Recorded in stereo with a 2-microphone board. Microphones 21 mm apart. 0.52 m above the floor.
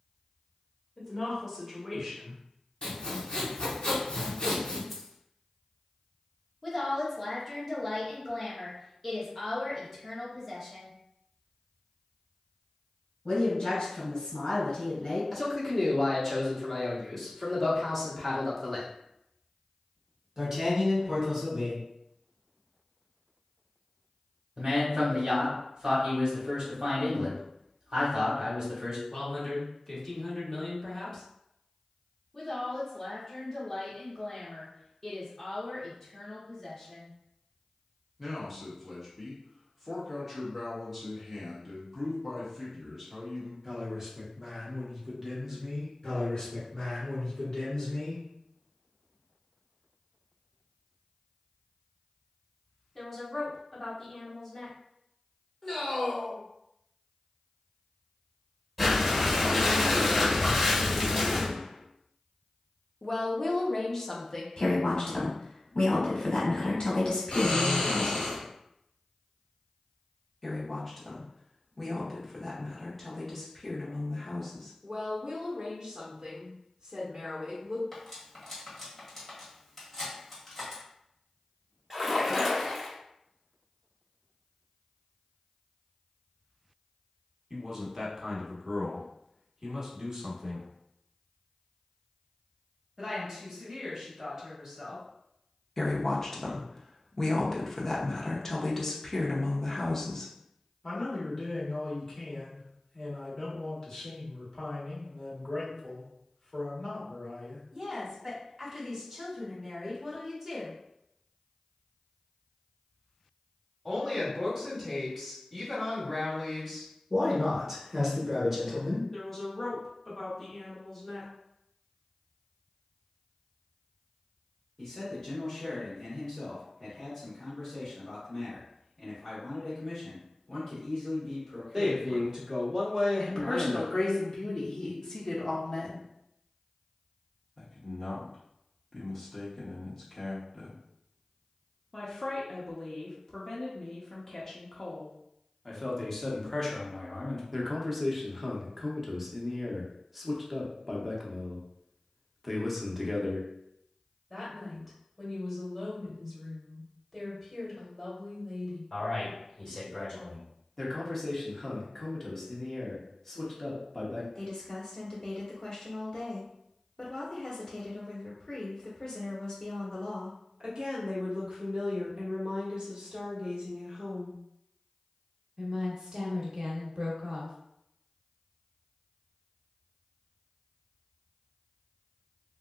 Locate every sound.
1.0 s a woman speaking: 5° left (ahead or behind), 1.8 m; by 2.4 s 30° right (ahead or behind), 1.4 m
2.8 s sawing: 45° left (ahead or behind), 1.5 m
4.9 s keys jangling: 5° right (ahead or behind), 0.8 m
6.6 s a woman speaking: 5° left (ahead or behind), 1.1 m
13.2 s a woman speaking: 45° left (ahead or behind), 1.9 m
15.3 s a man speaking: 15° left (ahead or behind), 1.0 m
20.4 s a man speaking: 25° right (ahead or behind), 1.5 m
24.6 s a man speaking: 40° right (ahead or behind), 1.4 m
29.1 s a man speaking: 25° left (ahead or behind), 1.2 m
32.3 s a woman speaking: 10° left (ahead or behind), 0.9 m
38.2 s a man speaking: 5° right (ahead or behind), 1.2 m
43.6 s a man speaking: 15° right (ahead or behind), 1.0 m
46.0 s a man speaking: 40° left (ahead or behind), 1.9 m
53.0 s a woman speaking: 15° left (ahead or behind), 1.2 m
55.6 s a man speaking: 25° left (ahead or behind), 1.7 m
58.8 s breathing: 5° right (ahead or behind), 1.9 m
63.0 s a woman speaking: 25° left (ahead or behind), 0.6 m
64.6 s a woman speaking: 50° left (ahead or behind), 1.1 m
67.3 s snoring: 85° left, 0.9 m
70.4 s a woman speaking: centre (ahead or behind), 1.1 m
74.8 s a woman speaking: 40° right (ahead or behind), 0.9 m
77.9 s cutlery clinking: 5° left (ahead or behind), 1.4 m
81.9 s a splash: 10° right (ahead or behind), 1.0 m
87.5 s a man speaking: 25° right (ahead or behind), 1.0 m
93.0 s a woman speaking: 25° right (ahead or behind), 1.4 m
95.8 s a woman speaking: 20° left (ahead or behind), 0.7 m
100.8 s a man speaking: 25° left (ahead or behind), 1.4 m
107.7 s a woman speaking: 15° right (ahead or behind), 1.9 m
113.8 s a woman speaking: 5° left (ahead or behind), 1.4 m
117.1 s a man speaking: 15° right (ahead or behind), 1.3 m
119.1 s a woman speaking: 10° left (ahead or behind), 1.1 m
124.8 s a man speaking: 20° left (ahead or behind), 1.4 m
131.7 s a man speaking: 15° right (ahead or behind), 0.8 m
133.2 s a woman speaking: 35° left (ahead or behind), 0.9 m
137.6 s a man speaking: 15° left (ahead or behind), 0.9 m
141.9 s a woman speaking: 20° left (ahead or behind), 0.7 m
145.7 s a man speaking: 20° left (ahead or behind), 0.7 m
147.5 s a man speaking: 5° right (ahead or behind), 0.6 m
154.3 s a woman speaking: 5° right (ahead or behind), 1.8 m
158.9 s a man speaking: 30° left (ahead or behind), 2.0 m
160.8 s a man speaking: 20° left (ahead or behind), 1.0 m
164.3 s a woman speaking: 30° left (ahead or behind), 1.1 m
170.6 s a woman speaking: 50° right (ahead or behind), 1.1 m
175.6 s a woman speaking: 35° right (ahead or behind), 0.9 m